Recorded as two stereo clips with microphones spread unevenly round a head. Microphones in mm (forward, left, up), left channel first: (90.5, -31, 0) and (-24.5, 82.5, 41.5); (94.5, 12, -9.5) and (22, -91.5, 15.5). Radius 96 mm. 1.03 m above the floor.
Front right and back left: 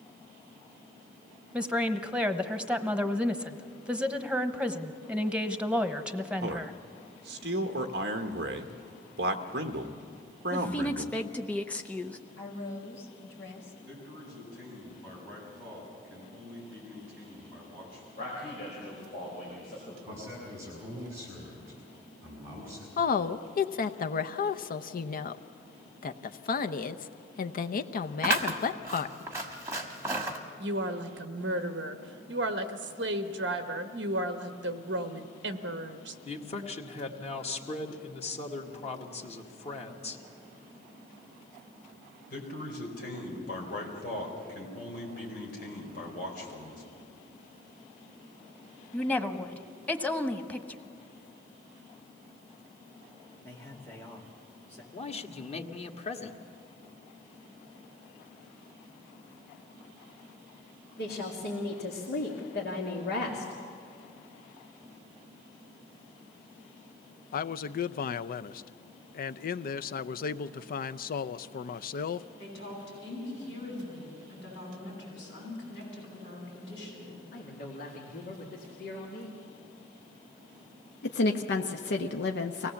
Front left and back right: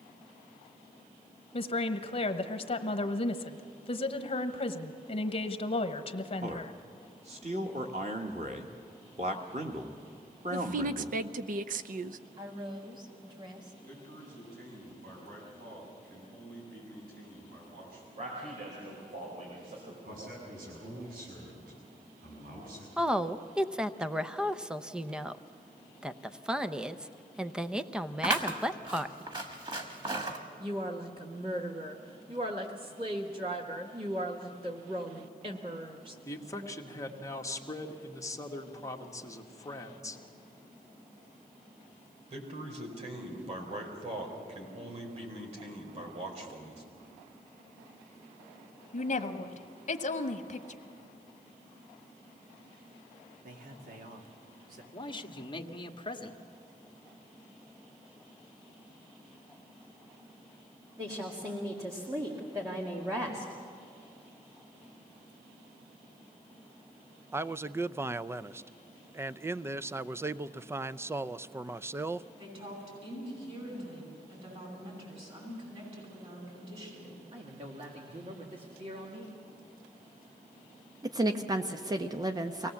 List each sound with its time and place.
1.5 s a woman speaking: 40° left, 1.1 m
6.4 s a man speaking: 175° left, 1.3 m
10.5 s a woman speaking: 120° right, 0.7 m
12.4 s a woman speaking: 75° right, 4.5 m
13.8 s a man speaking: 140° right, 7 m
18.2 s a man speaking: 100° right, 5 m
20.1 s a man speaking: 150° right, 7 m
23.0 s a woman speaking: 35° right, 0.8 m
28.2 s scissors: 165° right, 1.2 m
30.6 s a woman speaking: 170° left, 1.3 m
36.2 s a man speaking: 5° right, 1.9 m
42.3 s a man speaking: 90° right, 4.5 m
48.9 s a woman speaking: 35° left, 1.2 m
53.4 s a man speaking: 120° right, 2 m
54.9 s a man speaking: 5° left, 1.6 m
61.0 s a woman speaking: 55° right, 2.5 m
67.3 s a man speaking: 50° right, 0.6 m
72.4 s a woman speaking: 80° right, 10 m
77.3 s a man speaking: 75° right, 2 m
81.0 s a woman speaking: 60° right, 0.9 m